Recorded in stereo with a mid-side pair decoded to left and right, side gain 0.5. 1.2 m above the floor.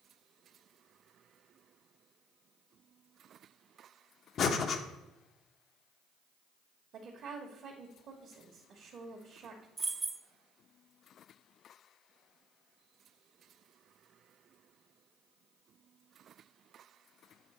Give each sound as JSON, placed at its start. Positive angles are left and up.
{"t": 4.4, "sound": "breathing", "azimuth_deg": 55, "distance_m": 0.7}
{"t": 6.9, "sound": "a woman speaking", "azimuth_deg": -55, "distance_m": 1.2}
{"t": 9.8, "sound": "keys jangling", "azimuth_deg": -25, "distance_m": 0.7}